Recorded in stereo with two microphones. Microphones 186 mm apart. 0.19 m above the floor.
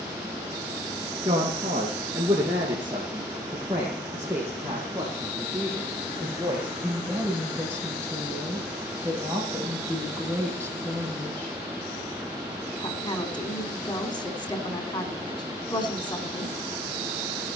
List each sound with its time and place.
1.2 s a woman speaking: 25° right (ahead or behind), 2.0 m; by 6.7 s 5° right (ahead or behind), 5.5 m
6.8 s a woman speaking: 10° left (ahead or behind), 7.5 m
12.8 s a woman speaking: 25° left (ahead or behind), 1.5 m